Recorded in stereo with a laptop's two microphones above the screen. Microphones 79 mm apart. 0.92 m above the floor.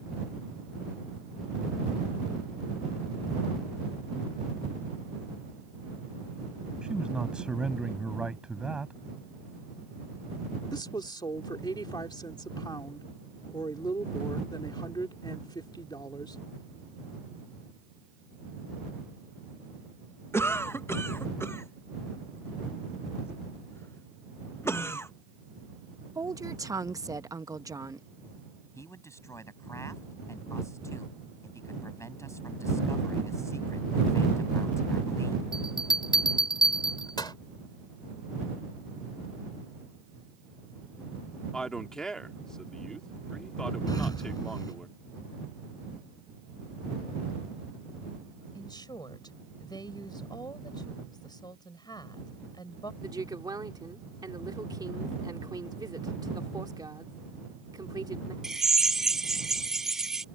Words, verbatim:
She was not surrendering her right to that. This was sold for eighty-five cents a pound, or a little more than one hundred fifty dollars. Hold your tongue, said Uncle John. He would destroy the craft and us too, if he could prevent us from discovering the secret of Phantom Mountain, I believe. I don't care, said the youth, for he thought it would not take long to work. In short, they used all the tools the Sultan had, and bought the Duke of Wellington and the little King's and Queen's visit to the Horse Guards, completed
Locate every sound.
6.8 s a man speaking: 15° right (ahead or behind)
10.7 s a woman speaking: 75° left (ahead or behind)
20.3 s a cough: 35° left (ahead or behind)
26.1 s a woman speaking: 50° right (ahead or behind)
28.8 s a man speaking: 45° left (ahead or behind)
35.5 s a bell: 75° left (ahead or behind)
41.5 s a man speaking: 10° left (ahead or behind)
43.9 s a thud: 60° left (ahead or behind)
48.5 s a woman speaking: 75° left (ahead or behind)
53.0 s a woman speaking: 65° right (ahead or behind)
58.4 s a drill: 5° right (ahead or behind)